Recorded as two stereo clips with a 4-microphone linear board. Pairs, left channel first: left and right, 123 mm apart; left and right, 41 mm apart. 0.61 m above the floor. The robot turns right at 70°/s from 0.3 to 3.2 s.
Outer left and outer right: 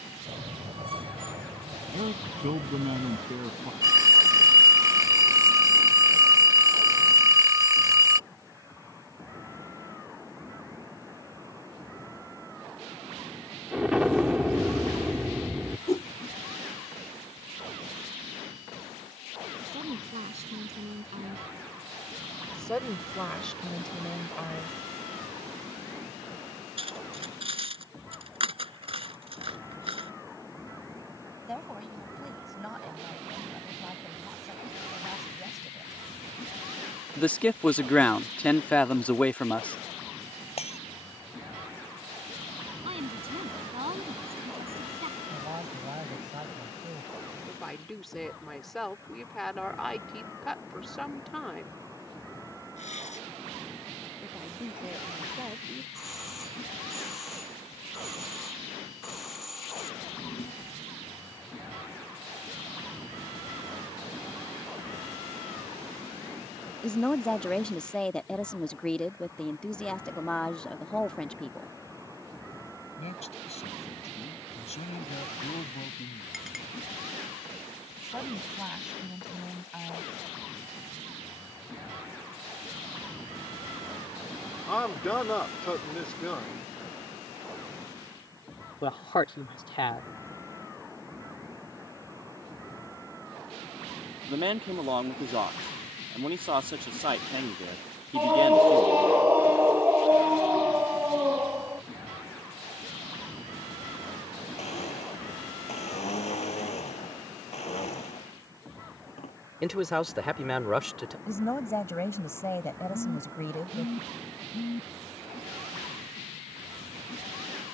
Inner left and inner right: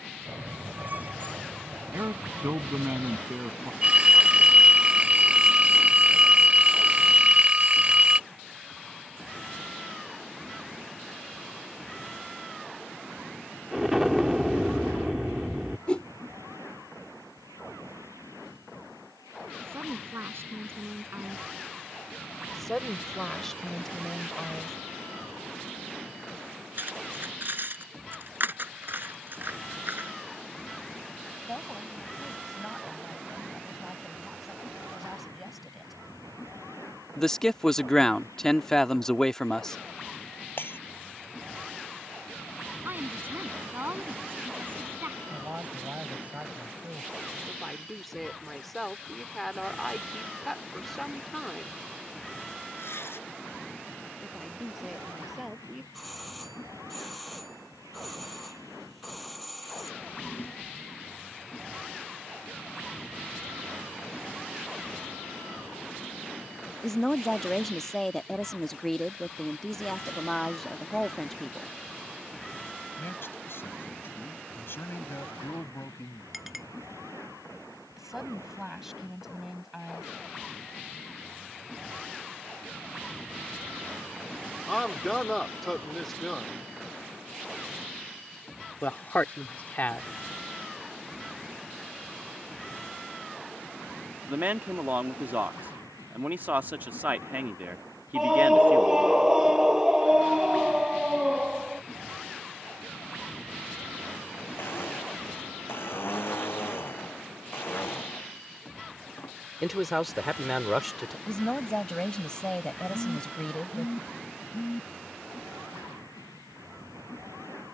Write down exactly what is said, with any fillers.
Elk doodbananen per pak. Sudden flash containing eyes. Sudden flash containing eyes. Therefore, you will please not invite any other fly-filled hot supper, as I suggested it. The skiff was aground, ten fathoms away from us. I am dismayed that all of this can just exactly. A lot, a lot of excitement, too. If I do say it myself, we've had our eye teeth cut for some time. If I do say it myself, we've... It is no exaggeration to say that Edison was greeted with the enthusiastic homage of the whole French people. Next suggestion concerning that jailbroken... Sudden flash came into the man's eyes. I'm done up toting this gun. What a heart you must have. The man came along with his ox, and when he saw such a sight hanging there, he began to feel... Into his house, the happy man rushed to... T- it is no exaggeration to say that Edison was greeted with...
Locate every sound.
1.9 s a man speaking: 120° right; by 3.7 s 30° right
3.8 s a phone ringing: 25° right (ahead or behind)
13.7 s an explosion: 10° right (ahead or behind)
15.9 s a whoosh: 25° left (ahead or behind)
19.6 s a woman speaking: 70° right (ahead or behind)
22.5 s a woman speaking: 5° left (ahead or behind)
26.8 s cutlery clinking: 50° right (ahead or behind)
31.4 s a woman speaking: 5° right (ahead or behind)
37.1 s a man speaking: 10° left (ahead or behind)
40.6 s breaking glass: 60° left (ahead or behind)
42.9 s a woman speaking: 55° right (ahead or behind)
45.3 s a man speaking: 35° right (ahead or behind)
47.5 s a woman speaking: 5° left (ahead or behind)
52.8 s tearing paper: 70° left (ahead or behind)
54.2 s a woman speaking: 5° right (ahead or behind)
55.9 s a doorbell: centre (ahead or behind)
60.0 s a drawer: 55° left (ahead or behind)
66.8 s a woman speaking: 10° left (ahead or behind)
73.0 s a man speaking: 65° left (ahead or behind)
76.3 s a clink: 5° right (ahead or behind)
78.0 s a woman speaking: 5° right (ahead or behind)
84.7 s a man speaking: 10° left (ahead or behind)
88.8 s a man speaking: 40° left (ahead or behind)
94.3 s a man speaking: 45° right (ahead or behind)
98.2 s a scream: 15° right (ahead or behind)
104.6 s a blender: 60° left (ahead or behind)
109.6 s a man speaking: centre (ahead or behind)
111.3 s a woman speaking: 20° left (ahead or behind)
112.9 s a phone buzzing: 35° left (ahead or behind)